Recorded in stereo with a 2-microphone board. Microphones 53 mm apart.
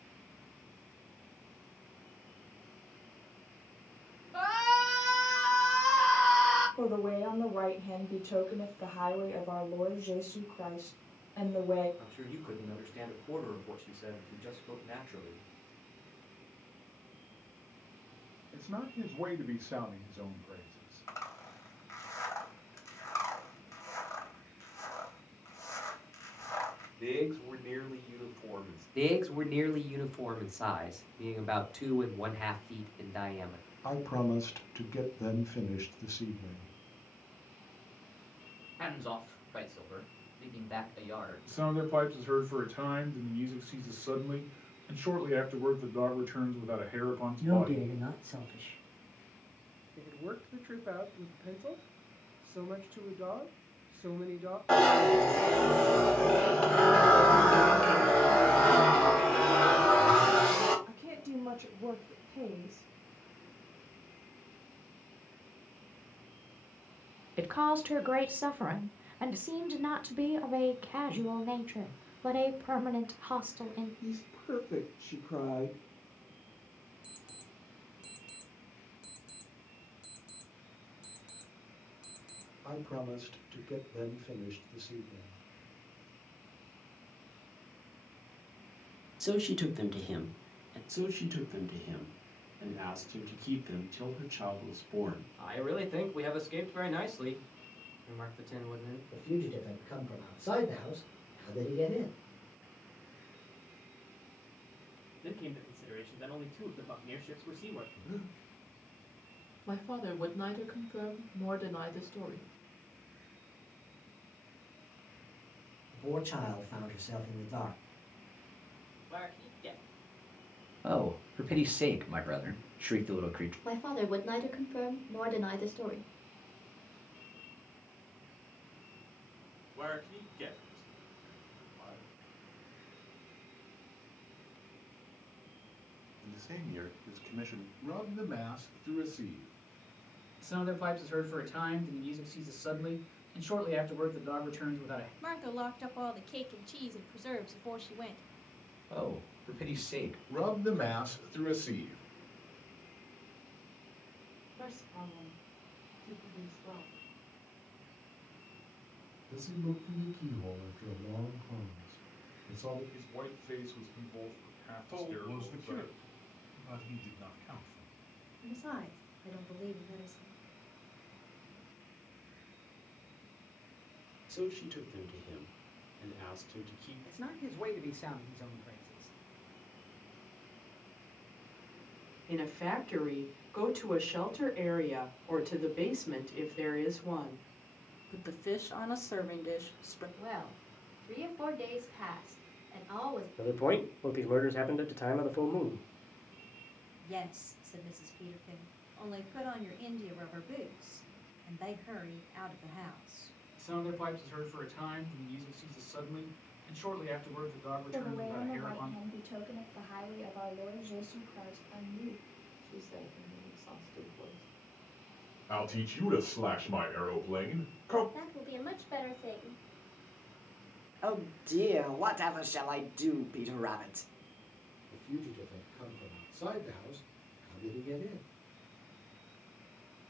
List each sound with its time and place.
4.3 s a shout: 5° right (ahead or behind), 1.4 m; by 6.7 s 10° left (ahead or behind), 2.5 m
6.8 s a woman speaking: 55° left (ahead or behind), 1.0 m
12.0 s a man speaking: 35° left (ahead or behind), 3 m
18.5 s a man speaking: 50° right (ahead or behind), 0.7 m
21.1 s a zipper: 65° left (ahead or behind), 0.9 m
27.0 s a man speaking: centre (ahead or behind), 1.1 m
28.9 s a man speaking: 10° right (ahead or behind), 1.0 m
33.8 s a man speaking: 65° left (ahead or behind), 0.8 m
38.8 s a man speaking: 15° left (ahead or behind), 2 m
41.5 s a man speaking: 40° right (ahead or behind), 1.3 m
47.4 s a man speaking: 35° right (ahead or behind), 1.5 m
50.0 s a woman speaking: 30° right (ahead or behind), 0.7 m
54.7 s a zipper: 15° left (ahead or behind), 1.2 m
60.9 s a woman speaking: 55° right (ahead or behind), 0.7 m
67.4 s a woman speaking: 30° right (ahead or behind), 0.5 m
74.0 s a woman speaking: 70° left (ahead or behind), 0.5 m
77.0 s an alarm clock: 20° right (ahead or behind), 0.8 m
82.6 s a man speaking: 5° left (ahead or behind), 1.7 m
89.2 s a man speaking: 5° right (ahead or behind), 1.0 m
90.9 s a man speaking: 75° right (ahead or behind), 1.3 m
95.4 s a man speaking: 10° left (ahead or behind), 1.5 m
99.1 s a man speaking: 35° left (ahead or behind), 1.4 m
105.2 s a man speaking: 40° left (ahead or behind), 3 m
108.0 s breathing: 70° left (ahead or behind), 0.7 m
109.7 s a woman speaking: 50° left (ahead or behind), 1.7 m
115.9 s a man speaking: 40° left (ahead or behind), 1.8 m
119.1 s a man speaking: 20° left (ahead or behind), 3 m
120.8 s a man speaking: 25° right (ahead or behind), 0.6 m
123.7 s a woman speaking: 30° left (ahead or behind), 1.0 m
129.8 s a man speaking: 5° right (ahead or behind), 1.4 m
136.2 s a man speaking: 75° right (ahead or behind), 0.7 m
137.8 s a man speaking: 20° left (ahead or behind), 3 m
140.4 s a man speaking: centre (ahead or behind), 2 m
145.2 s a woman speaking: 5° left (ahead or behind), 0.6 m
148.9 s a man speaking: 10° right (ahead or behind), 1.1 m
150.3 s a man speaking: 30° left (ahead or behind), 1.4 m
154.6 s a woman speaking: 20° left (ahead or behind), 2 m
159.3 s a man speaking: 60° right (ahead or behind), 1.6 m
162.9 s a man speaking: 45° left (ahead or behind), 1.3 m
164.9 s a man speaking: 15° right (ahead or behind), 1.6 m
168.4 s a woman speaking: 5° left (ahead or behind), 1.4 m
174.3 s a man speaking: 15° left (ahead or behind), 2 m
177.1 s a man speaking: 30° left (ahead or behind), 0.6 m
182.3 s a woman speaking: 20° left (ahead or behind), 2 m
188.1 s a woman speaking: 60° left (ahead or behind), 0.5 m
190.2 s a woman speaking: 20° right (ahead or behind), 1.3 m
193.4 s a man speaking: 50° left (ahead or behind), 0.7 m
197.0 s a woman speaking: 20° right (ahead or behind), 1.1 m
203.6 s a man speaking: 20° left (ahead or behind), 2.5 m
207.9 s a woman speaking: 35° right (ahead or behind), 1.1 m
211.7 s a woman speaking: 15° left (ahead or behind), 2.5 m
215.5 s a man speaking: 50° left (ahead or behind), 1.3 m
218.1 s a woman speaking: 55° left (ahead or behind), 1.1 m
221.0 s a man speaking: 40° right (ahead or behind), 0.7 m
224.9 s a man speaking: 25° left (ahead or behind), 2.5 m